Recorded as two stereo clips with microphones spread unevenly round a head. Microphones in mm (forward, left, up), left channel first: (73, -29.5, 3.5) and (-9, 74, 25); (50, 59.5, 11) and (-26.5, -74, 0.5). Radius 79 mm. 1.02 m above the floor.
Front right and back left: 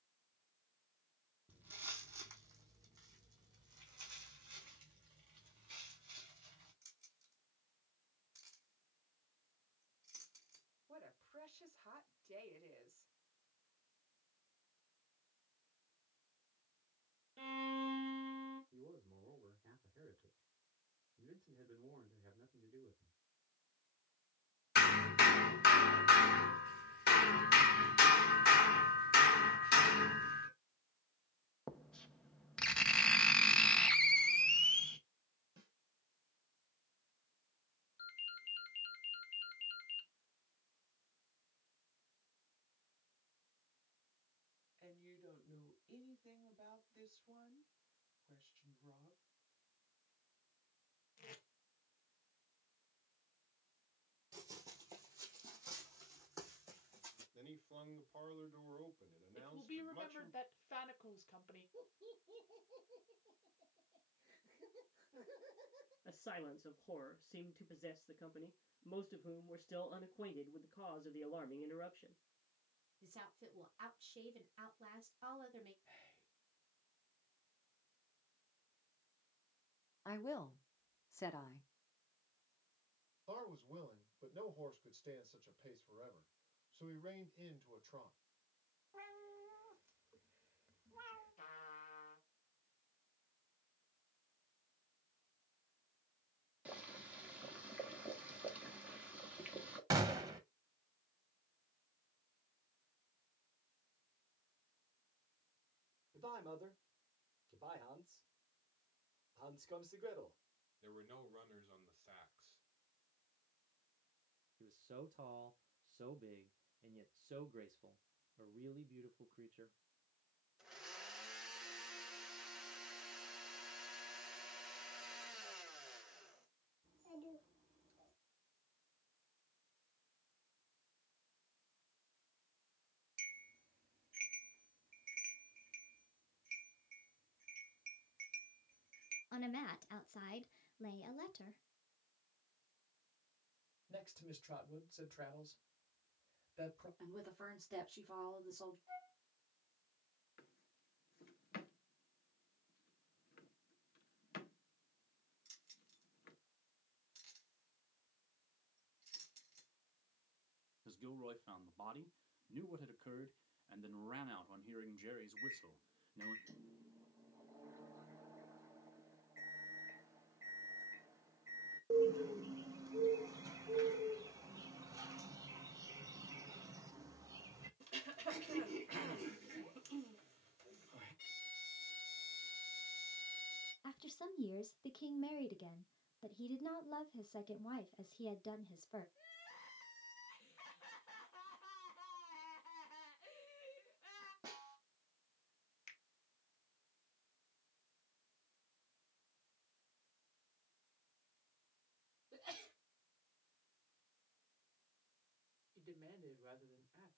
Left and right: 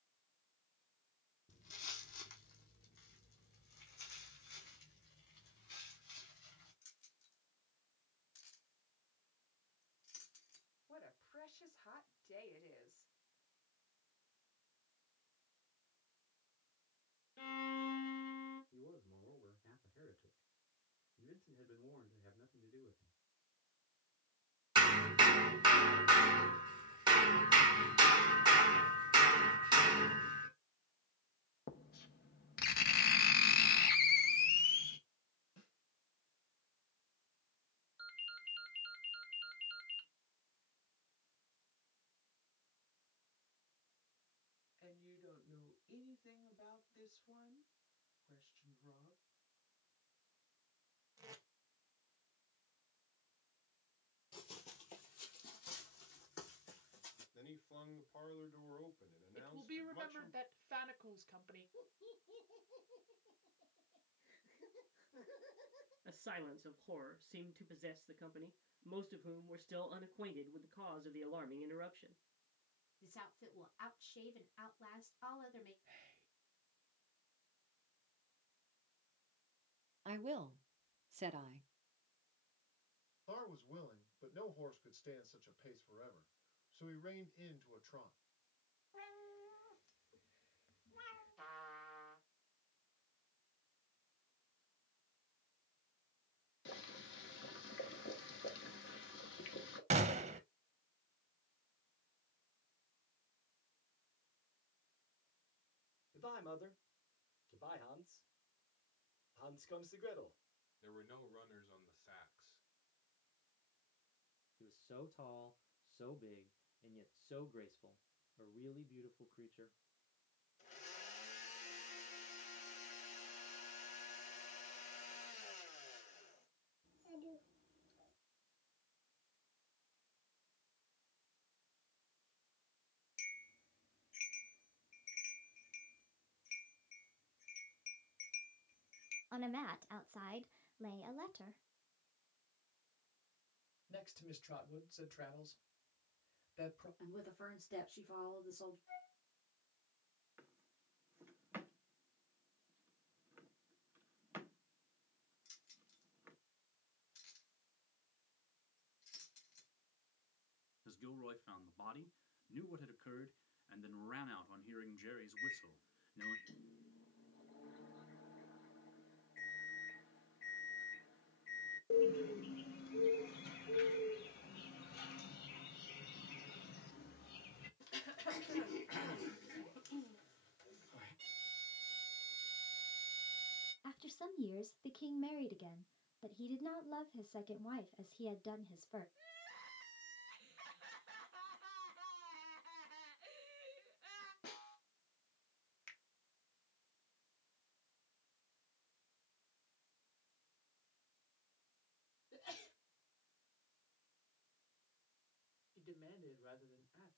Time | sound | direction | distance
1.5 | footsteps | 65° left | 1.5 m
6.8 | keys jangling | 60° left | 2.5 m
10.9 | a woman speaking | 85° left | 2.0 m
17.4 | a violin | 85° left | 1.5 m
18.7 | a man speaking | 65° left | 3 m
24.8 | hammering | 55° right | 1.9 m
31.7 | writing | 30° left | 0.8 m
35.6 | a snare drum | 70° left | 4 m
38.0 | a ringtone | 35° right | 1.0 m
44.8 | a woman speaking | 80° left | 4.5 m
51.2 | tape being pulled | 50° right | 0.8 m
54.3 | running footsteps | 95° left | 1.2 m
57.3 | a man speaking | 90° left | 1.8 m
59.4 | a woman speaking | 90° right | 1.1 m
61.7 | laughter | 70° left | 4.5 m
66.0 | a man speaking | 115° right | 1.7 m
73.0 | a woman speaking | 80° left | 1.4 m
75.8 | whispering | 125° right | 0.5 m
80.0 | a woman speaking | 105° right | 0.6 m
83.3 | a man speaking | 75° left | 4 m
88.9 | a cat meowing | 60° left | 1.3 m
91.4 | a trumpet | 30° right | 1.4 m
96.7 | boiling | 50° left | 1.6 m
99.9 | a gunshot | 160° right | 0.7 m
106.1 | a man speaking | 70° left | 3 m
110.8 | a man speaking | 85° left | 2.5 m
114.6 | a man speaking | 105° left | 0.5 m
120.6 | a blender | 35° left | 1.1 m
126.8 | a child speaking | 90° left | 4.5 m
133.2 | a bell | 105° left | 2.5 m
139.3 | a woman speaking | 40° right | 0.8 m
143.9 | a man speaking | 80° left | 4.5 m
147.0 | a woman speaking | 65° left | 2.5 m
148.9 | a flute | 70° left | 2.5 m
150.4 | a drawer | 40° right | 0.8 m
155.4 | keys jangling | 90° left | 3.5 m
160.8 | a man speaking | 75° left | 0.9 m
165.4 | a microwave | 55° left | 0.8 m
171.9 | a bird | 60° left | 0.6 m
177.8 | throat clearing | 90° left | 1.8 m
181.2 | a violin | 75° right | 0.8 m
183.8 | a woman speaking | straight ahead | 1.0 m
189.2 | crying | 120° right | 1.3 m
194.4 | a snare drum | 75° left | 1.6 m
195.9 | a finger snap | 20° right | 1.2 m
202.3 | a sneeze | 70° left | 3 m
205.8 | a woman speaking | 70° left | 3 m